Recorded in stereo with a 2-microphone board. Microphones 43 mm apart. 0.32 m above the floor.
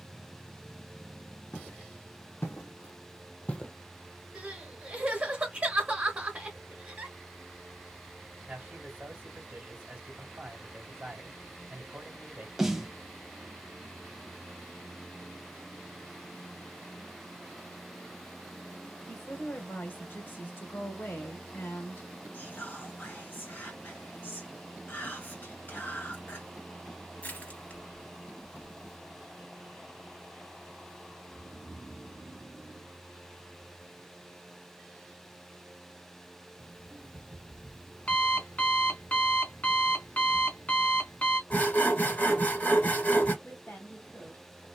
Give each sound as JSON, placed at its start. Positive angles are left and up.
{"t": 1.5, "sound": "footsteps", "side_deg": 65, "distance_m": 1.4}
{"t": 4.3, "sound": "crying", "side_deg": -30, "distance_m": 1.3}
{"t": 8.5, "sound": "a man speaking", "side_deg": -35, "distance_m": 1.5}
{"t": 12.6, "sound": "a snare drum", "side_deg": -10, "distance_m": 0.5}
{"t": 19.1, "sound": "a woman speaking", "side_deg": 50, "distance_m": 1.2}
{"t": 22.3, "sound": "whispering", "side_deg": 50, "distance_m": 2.0}
{"t": 27.2, "sound": "crushing", "side_deg": 35, "distance_m": 1.8}
{"t": 31.3, "sound": "snoring", "side_deg": 20, "distance_m": 1.9}
{"t": 36.6, "sound": "an alarm clock", "side_deg": 35, "distance_m": 1.2}
{"t": 41.5, "sound": "sawing", "side_deg": 40, "distance_m": 2.0}
{"t": 43.4, "sound": "a woman speaking", "side_deg": 45, "distance_m": 1.6}